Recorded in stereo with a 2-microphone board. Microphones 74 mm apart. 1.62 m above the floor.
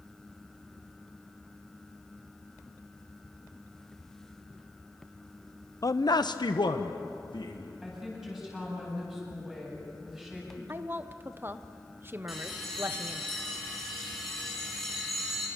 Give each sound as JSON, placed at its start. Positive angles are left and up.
{"t": 5.8, "sound": "a man speaking", "side_deg": 45, "distance_m": 0.6}
{"t": 7.8, "sound": "a woman speaking", "side_deg": -10, "distance_m": 10.0}
{"t": 10.7, "sound": "a woman speaking", "side_deg": -30, "distance_m": 1.0}
{"t": 12.3, "sound": "a bell", "side_deg": 0, "distance_m": 7.5}